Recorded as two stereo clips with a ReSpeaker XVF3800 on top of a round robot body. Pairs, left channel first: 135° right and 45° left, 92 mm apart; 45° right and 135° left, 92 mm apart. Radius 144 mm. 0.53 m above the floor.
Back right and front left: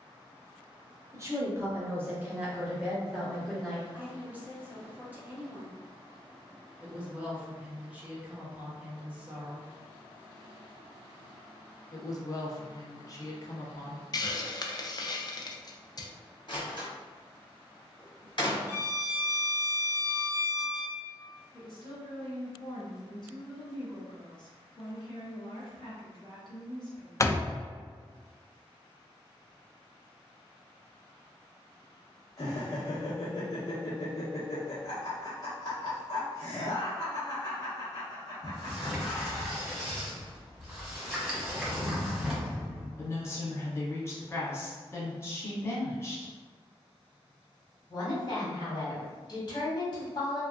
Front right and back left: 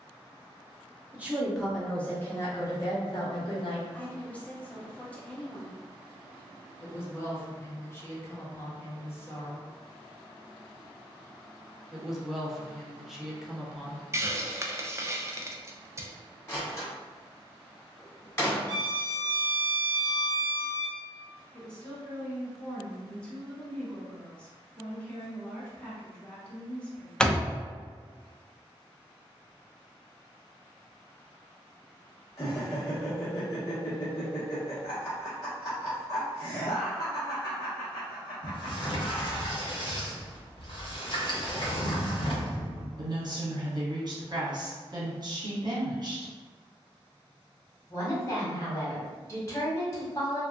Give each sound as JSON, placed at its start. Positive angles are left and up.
{"t": 1.1, "sound": "a woman speaking", "azimuth_deg": 75, "distance_m": 1.2}
{"t": 3.9, "sound": "a woman speaking", "azimuth_deg": 5, "distance_m": 1.2}
{"t": 6.8, "sound": "a woman speaking", "azimuth_deg": -15, "distance_m": 1.2}
{"t": 11.9, "sound": "a woman speaking", "azimuth_deg": -140, "distance_m": 0.9}
{"t": 14.1, "sound": "a hiss", "azimuth_deg": -170, "distance_m": 0.5}
{"t": 16.5, "sound": "a door slam", "azimuth_deg": -105, "distance_m": 1.8}
{"t": 18.7, "sound": "a violin", "azimuth_deg": -80, "distance_m": 1.6}
{"t": 21.5, "sound": "a woman speaking", "azimuth_deg": -120, "distance_m": 1.7}
{"t": 27.2, "sound": "a door slam", "azimuth_deg": -120, "distance_m": 0.6}
{"t": 32.4, "sound": "laughter", "azimuth_deg": -95, "distance_m": 1.2}
{"t": 38.4, "sound": "a sliding door", "azimuth_deg": -40, "distance_m": 1.8}
{"t": 43.0, "sound": "a woman speaking", "azimuth_deg": 165, "distance_m": 1.4}
{"t": 47.9, "sound": "a woman speaking", "azimuth_deg": -105, "distance_m": 1.7}